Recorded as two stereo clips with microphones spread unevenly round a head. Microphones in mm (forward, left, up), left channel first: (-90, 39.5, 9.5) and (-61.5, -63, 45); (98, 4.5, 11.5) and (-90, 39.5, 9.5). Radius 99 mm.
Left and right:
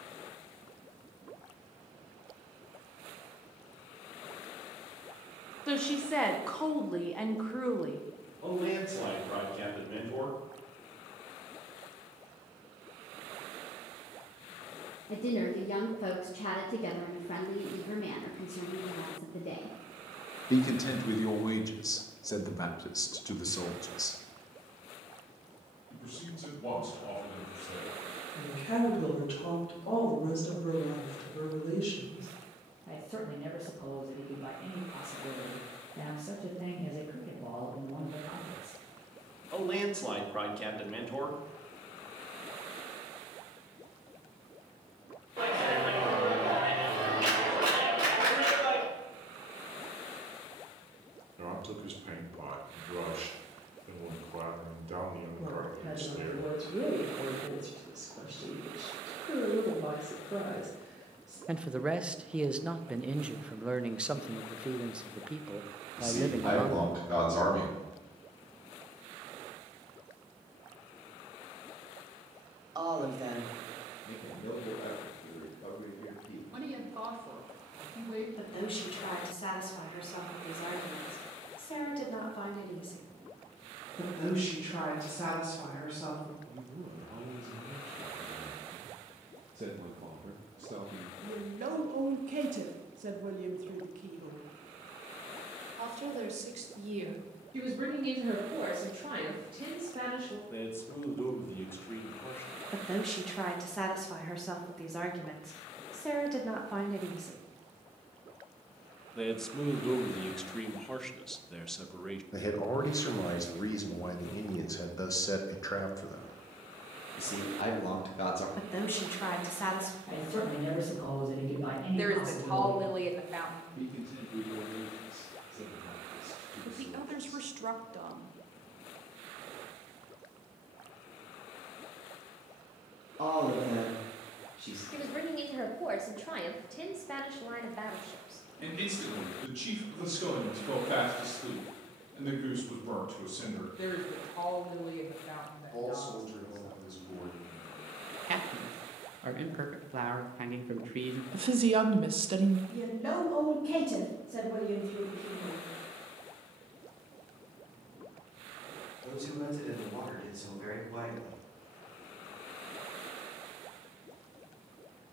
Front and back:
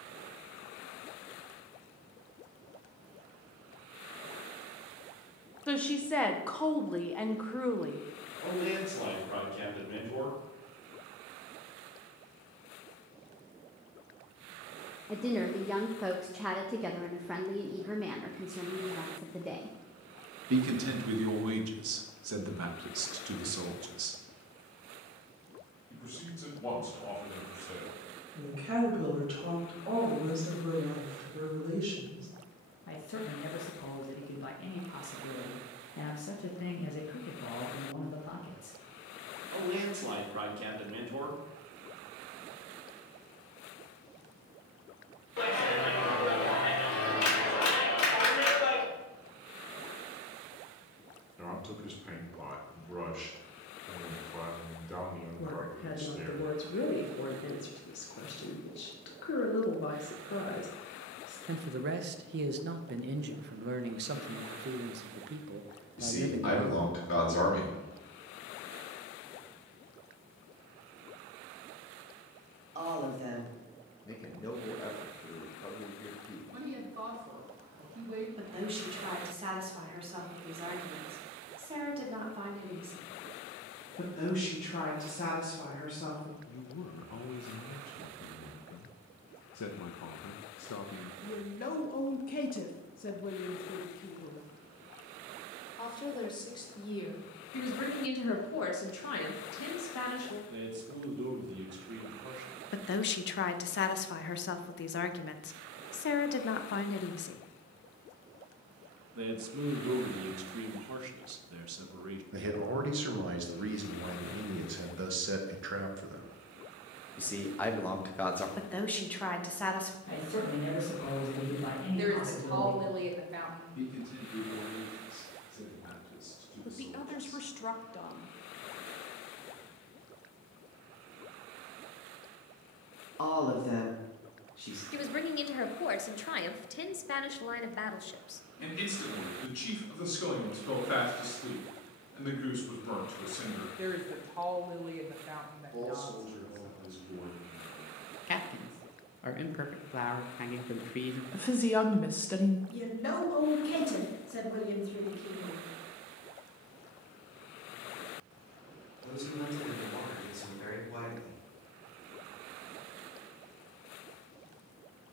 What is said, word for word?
So she said, coldly and cruelly. "Oh, landslide," cried Captain Mentor. At dinner, the young folks chatted together in a friendly and eager manner concerning the events of the day. "Be content with your wages," said the Baptist to the soldiers. He proceeds at once to offer them for sale. And the caterpillar talked all the wisdom of her life to her relations. "I certainly never supposed that it could by any possibility have such a thing as a cricket ball in one of the pockets." "Oh, landslide," cried Captain Mentor. Don took his paint pot and brush and went flying down the undercurrent of the stair. What's really important answer to this question, which took her a little by surprise. And for the rest, he has not been injured from learning something of the feelings of the people by See, living I belong to God's army. All of them. Make a noble effort to recover your feet. Funny and thoughtful. But though she tried to satisfy herself with these arguments, Sarah did not find it easy. But though she tried to satisfy herself with you would always said my father, sobbing. "You're no old Cato," said William through the keyhole. After their sixth year, she was bringing into her course in triumph ten Spanish. They had smoothed over the extreme harshness. But though she tried to satisfy herself with these arguments, Sarah did not find it easy. They had smoothed over the extreme harshness of their separation. They had already surmised the reason why the Indians had thus set a trap for them. You see, I belong to God's army. But though she tried to satisfy, I certainly never supposed that he could by any There is the tall lily at the fountain. Be content with your wages, said the Baptist. But the others were struck dumb. All of them. She was bringing into her ports in triumph ten Spanish line of battleships. And instantly, the chief of the scullions fell fast asleep, and the goose was burnt to a cinder. There is the tall lily in the fountain that all soldiers is born. Captain, our imperfect flower hanging from trees. The physiognomist studying. "You're no old Caton," said William through the keyhole. Those who lived in the water did so very quietly.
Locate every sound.
5.7 s a woman speaking: 70° left, 0.6 m
8.4 s a man speaking: 5° right, 2.5 m
15.1 s a woman speaking: 80° left, 0.6 m
20.5 s a man speaking: 165° left, 0.9 m
25.9 s a man speaking: 65° left, 2.5 m
28.4 s a woman speaking: 110° left, 1.7 m
32.9 s a man speaking: 20° left, 0.7 m
39.5 s a man speaking: 175° right, 1.5 m
45.4 s a clap: 5° right, 1.7 m
51.4 s a man speaking: 105° right, 1.0 m
55.4 s a woman speaking: 20° left, 0.7 m
61.5 s a man speaking: 165° right, 0.5 m
66.0 s a man speaking: 10° left, 3 m
72.8 s a man speaking: 130° right, 1.2 m
74.0 s a man speaking: 60° left, 0.9 m
76.5 s a woman speaking: 150° right, 1.0 m
78.4 s a woman speaking: 110° left, 1.6 m
84.0 s a woman speaking: 35° left, 1.3 m
86.5 s a man speaking: 20° right, 0.5 m
91.2 s a woman speaking: 60° right, 0.6 m
95.8 s a woman speaking: 75° right, 0.9 m
97.5 s a woman speaking: 10° right, 0.8 m
100.5 s a man speaking: 160° left, 1.2 m
102.7 s a woman speaking: 25° left, 0.5 m
109.2 s a man speaking: 170° right, 0.8 m
112.3 s a man speaking: 155° left, 0.9 m
117.2 s a man speaking: 70° left, 0.8 m
118.6 s a woman speaking: 70° left, 0.8 m
120.1 s a man speaking: 25° left, 2.5 m
122.0 s a woman speaking: 150° right, 1.3 m
123.8 s a man speaking: 15° right, 2.5 m
126.7 s a woman speaking: 65° right, 0.5 m
133.2 s a man speaking: 25° right, 0.8 m
134.9 s a woman speaking: 25° left, 0.5 m
138.6 s a man speaking: 20° right, 2.5 m
143.8 s a woman speaking: 95° left, 0.6 m
145.7 s a man speaking: 155° left, 2.5 m
148.3 s a man speaking: 50° right, 0.5 m
151.3 s a woman speaking: 85° right, 0.5 m
152.7 s a woman speaking: 25° left, 1.7 m
159.0 s a man speaking: 10° left, 3 m